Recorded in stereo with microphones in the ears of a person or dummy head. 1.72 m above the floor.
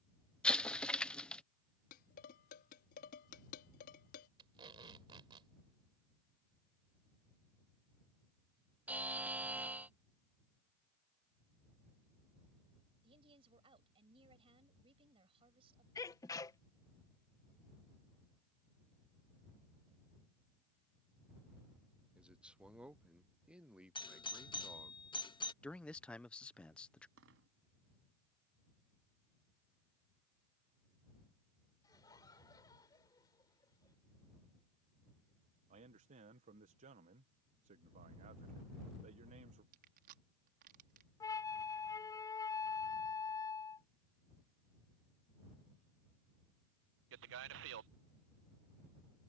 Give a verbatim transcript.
As it swung open, in leaped my great dog. During this time of suspense, the tr- I understand from this gentleman, signifying advocate, that your name's... Get the guy in the field.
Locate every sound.
0.4 s an explosion: centre (ahead or behind)
1.9 s dishes clattering: 50° left (ahead or behind)
4.4 s tape being pulled: 30° right (ahead or behind)
8.9 s a buzzer: 5° right (ahead or behind)
13.0 s a woman speaking: 35° right (ahead or behind)
15.9 s a sneeze: 15° left (ahead or behind)
22.1 s a man speaking: 5° right (ahead or behind)
23.9 s a doorbell: 30° left (ahead or behind)
25.6 s a man speaking: 10° left (ahead or behind)
27.2 s a dropped coin: 75° right (ahead or behind)
31.8 s laughter: 15° left (ahead or behind)
35.7 s a man speaking: 35° right (ahead or behind)
39.7 s crushing: 60° right (ahead or behind)
41.2 s a flute: 20° left (ahead or behind)
47.1 s a man speaking: 70° right (ahead or behind)